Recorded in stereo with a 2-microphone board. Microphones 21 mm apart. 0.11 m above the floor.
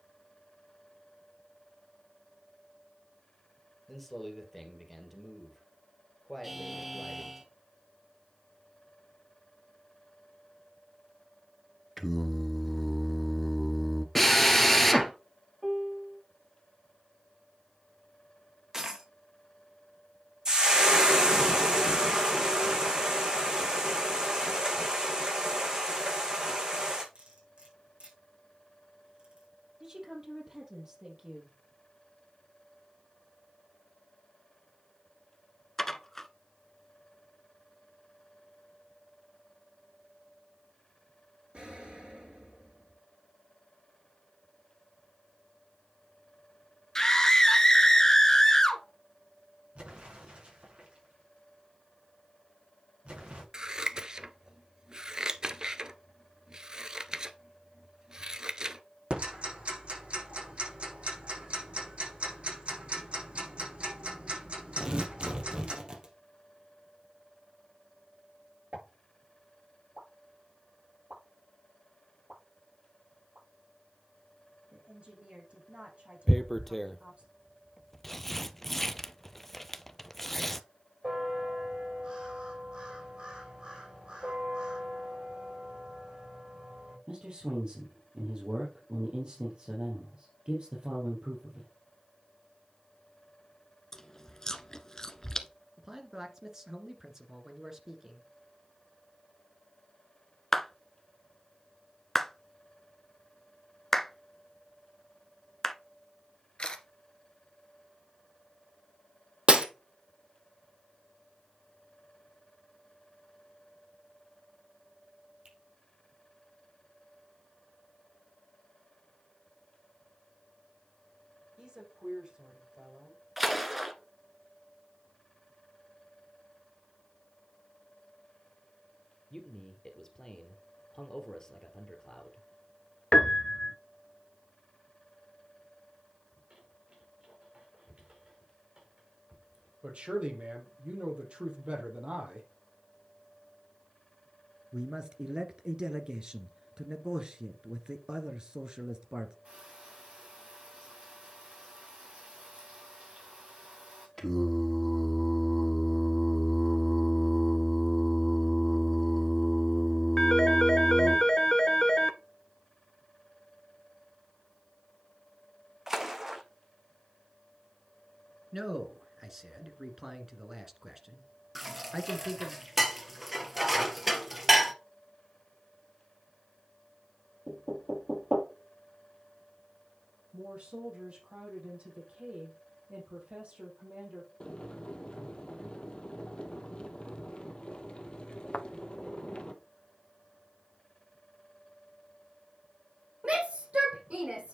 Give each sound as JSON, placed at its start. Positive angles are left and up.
{"t": 3.9, "sound": "a man speaking", "side_deg": 0, "distance_m": 3.0}
{"t": 6.4, "sound": "a buzzer", "side_deg": -10, "distance_m": 1.3}
{"t": 12.0, "sound": "singing", "side_deg": 0, "distance_m": 1.1}
{"t": 14.2, "sound": "a drill", "side_deg": 5, "distance_m": 1.5}
{"t": 15.6, "sound": "a piano", "side_deg": -15, "distance_m": 1.5}
{"t": 18.7, "sound": "a dropped coin", "side_deg": -25, "distance_m": 2.0}
{"t": 20.4, "sound": "frying", "side_deg": -35, "distance_m": 1.8}
{"t": 27.1, "sound": "cutlery clinking", "side_deg": -60, "distance_m": 5.5}
{"t": 29.8, "sound": "a woman speaking", "side_deg": -40, "distance_m": 3.5}
{"t": 35.8, "sound": "dishes clattering", "side_deg": 10, "distance_m": 0.8}
{"t": 41.5, "sound": "an explosion", "side_deg": -65, "distance_m": 6.5}
{"t": 47.0, "sound": "a scream", "side_deg": 20, "distance_m": 1.3}
{"t": 49.8, "sound": "an explosion", "side_deg": -85, "distance_m": 6.5}
{"t": 53.5, "sound": "scissors", "side_deg": -40, "distance_m": 0.8}
{"t": 59.1, "sound": "ticking", "side_deg": -70, "distance_m": 6.0}
{"t": 64.8, "sound": "tearing paper", "side_deg": -45, "distance_m": 2.5}
{"t": 68.7, "sound": "a pop", "side_deg": -75, "distance_m": 5.5}
{"t": 74.7, "sound": "a woman speaking", "side_deg": -75, "distance_m": 7.0}
{"t": 76.3, "sound": "tearing paper", "side_deg": 10, "distance_m": 0.7}
{"t": 81.0, "sound": "a bell", "side_deg": -50, "distance_m": 6.5}
{"t": 87.1, "sound": "a man speaking", "side_deg": -50, "distance_m": 3.0}
{"t": 93.9, "sound": "chewing", "side_deg": 20, "distance_m": 1.1}
{"t": 95.8, "sound": "a man speaking", "side_deg": -25, "distance_m": 1.7}
{"t": 100.5, "sound": "a clap", "side_deg": 10, "distance_m": 0.9}
{"t": 106.6, "sound": "a camera shutter", "side_deg": 45, "distance_m": 1.9}
{"t": 109.5, "sound": "breaking glass", "side_deg": -60, "distance_m": 1.6}
{"t": 115.5, "sound": "a finger snap", "side_deg": -70, "distance_m": 4.5}
{"t": 121.6, "sound": "a woman speaking", "side_deg": -45, "distance_m": 5.5}
{"t": 123.4, "sound": "a splash", "side_deg": -10, "distance_m": 1.9}
{"t": 129.3, "sound": "a man speaking", "side_deg": 25, "distance_m": 2.0}
{"t": 133.1, "sound": "a piano", "side_deg": 50, "distance_m": 0.8}
{"t": 136.3, "sound": "a squeak", "side_deg": -45, "distance_m": 5.0}
{"t": 139.8, "sound": "a man speaking", "side_deg": -65, "distance_m": 3.0}
{"t": 144.7, "sound": "a man speaking", "side_deg": -40, "distance_m": 1.6}
{"t": 149.4, "sound": "frying", "side_deg": -80, "distance_m": 6.0}
{"t": 154.2, "sound": "singing", "side_deg": 10, "distance_m": 2.5}
{"t": 160.2, "sound": "a phone ringing", "side_deg": 30, "distance_m": 0.8}
{"t": 165.9, "sound": "a splash", "side_deg": -20, "distance_m": 1.1}
{"t": 168.5, "sound": "a man speaking", "side_deg": -20, "distance_m": 1.4}
{"t": 171.6, "sound": "dishes clattering", "side_deg": -10, "distance_m": 1.7}
{"t": 177.5, "sound": "knocking", "side_deg": -30, "distance_m": 3.0}
{"t": 180.3, "sound": "a woman speaking", "side_deg": -70, "distance_m": 3.5}
{"t": 184.4, "sound": "boiling", "side_deg": 50, "distance_m": 1.6}
{"t": 188.5, "sound": "a thud", "side_deg": 85, "distance_m": 1.0}
{"t": 193.2, "sound": "a shout", "side_deg": -75, "distance_m": 6.5}